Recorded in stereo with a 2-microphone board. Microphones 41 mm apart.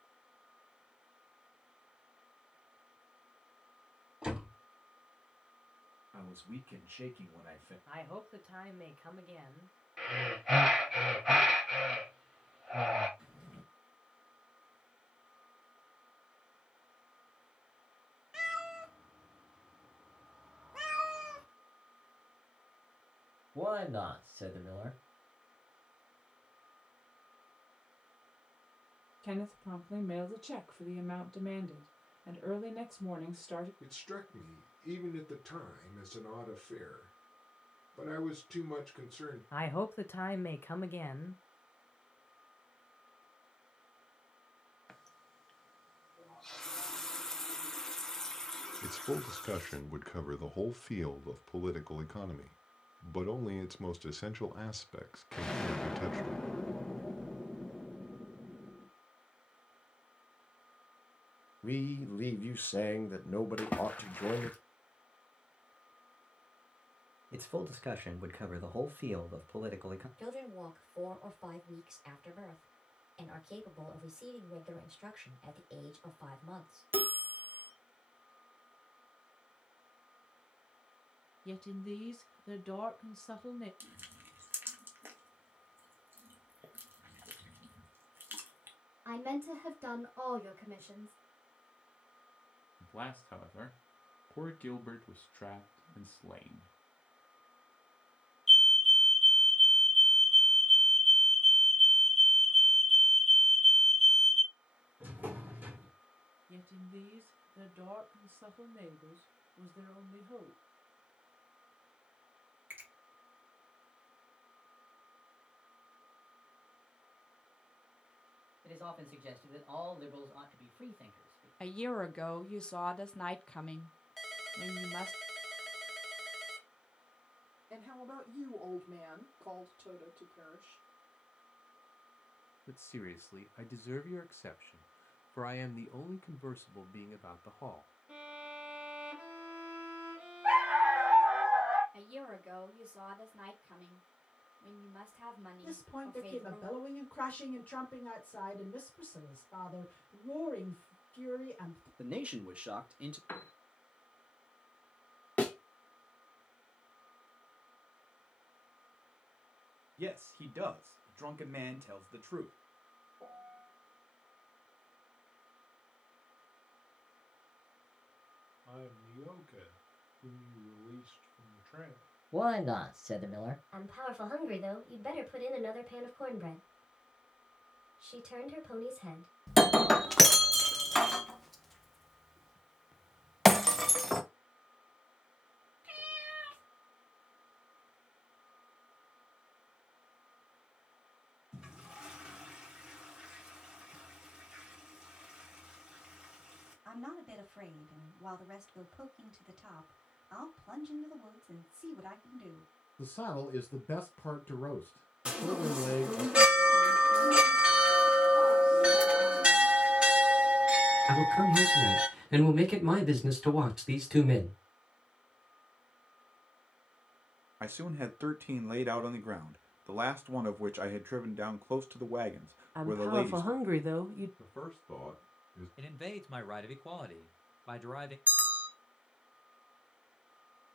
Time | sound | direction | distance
4.2 | a door slam | 25° right (ahead or behind) | 2.5 m
6.1 | a man speaking | 75° right (ahead or behind) | 1.6 m
7.9 | a man speaking | 30° right (ahead or behind) | 1.2 m
10.0 | breathing | centre (ahead or behind) | 2 m
13.2 | a drawer | 25° right (ahead or behind) | 3 m
18.3 | a cat meowing | 15° right (ahead or behind) | 0.9 m
23.6 | a man speaking | 55° right (ahead or behind) | 1.5 m
29.2 | a woman speaking | centre (ahead or behind) | 2 m
33.8 | a man speaking | 5° left (ahead or behind) | 1.7 m
39.5 | a man speaking | 65° left (ahead or behind) | 0.5 m
44.9 | a running tap | 10° left (ahead or behind) | 0.5 m
48.8 | a man speaking | centre (ahead or behind) | 0.6 m
55.3 | an explosion | 15° left (ahead or behind) | 0.8 m
61.6 | a man speaking | 60° left (ahead or behind) | 0.7 m
63.6 | a splash | 40° left (ahead or behind) | 0.7 m
67.3 | a man speaking | 55° right (ahead or behind) | 0.9 m
70.2 | a woman speaking | 15° right (ahead or behind) | 3 m
76.9 | a bell | 55° right (ahead or behind) | 0.6 m
81.5 | a woman speaking | 15° left (ahead or behind) | 1.2 m
83.8 | crushing | 65° right (ahead or behind) | 1.0 m
89.0 | a woman speaking | 75° right (ahead or behind) | 2.5 m
92.8 | a man speaking | 40° left (ahead or behind) | 0.9 m
98.5 | a fire alarm | 5° left (ahead or behind) | 0.6 m
105.0 | a drawer | 55° right (ahead or behind) | 1.8 m
106.5 | a woman speaking | 60° right (ahead or behind) | 1.2 m
112.7 | a finger snap | 60° right (ahead or behind) | 1.8 m
118.6 | a man speaking | 35° right (ahead or behind) | 2.5 m
121.6 | a woman speaking | 20° left (ahead or behind) | 0.6 m
124.2 | a ringtone | centre (ahead or behind) | 0.7 m
127.7 | a woman speaking | 45° right (ahead or behind) | 2 m
132.7 | a man speaking | 85° left | 0.6 m
138.1 | a violin | 25° right (ahead or behind) | 2.5 m
140.4 | a dog barking | 30° right (ahead or behind) | 1.3 m
141.9 | a woman speaking | 30° right (ahead or behind) | 2.5 m
145.6 | a woman speaking | 40° left (ahead or behind) | 2.5 m
152.0 | a man speaking | 30° right (ahead or behind) | 0.9 m
153.3 | a piano | 55° left (ahead or behind) | 0.6 m
155.4 | a thud | 40° left (ahead or behind) | 1.6 m
160.0 | a man speaking | 80° right | 0.9 m
163.2 | a piano | 40° right (ahead or behind) | 1.2 m
168.7 | a man speaking | 30° right (ahead or behind) | 1.5 m
172.3 | a man speaking | 10° right (ahead or behind) | 0.7 m
173.7 | a woman speaking | 20° right (ahead or behind) | 3 m
179.5 | breaking glass | centre (ahead or behind) | 0.6 m
185.8 | a cat meowing | 35° right (ahead or behind) | 1.3 m
191.5 | a toilet flushing | 20° right (ahead or behind) | 3 m
196.8 | a woman speaking | 15° right (ahead or behind) | 3 m
203.0 | a man speaking | 55° left (ahead or behind) | 0.7 m
205.2 | a chime | 25° right (ahead or behind) | 2.5 m
211.1 | a man speaking | 15° right (ahead or behind) | 3 m
217.6 | a man speaking | 70° right (ahead or behind) | 0.7 m
222.8 | a woman speaking | 75° right (ahead or behind) | 0.7 m
224.4 | a man speaking | 20° left (ahead or behind) | 1.2 m
225.8 | a man speaking | 5° left (ahead or behind) | 0.7 m
228.3 | a bell | 50° right (ahead or behind) | 0.6 m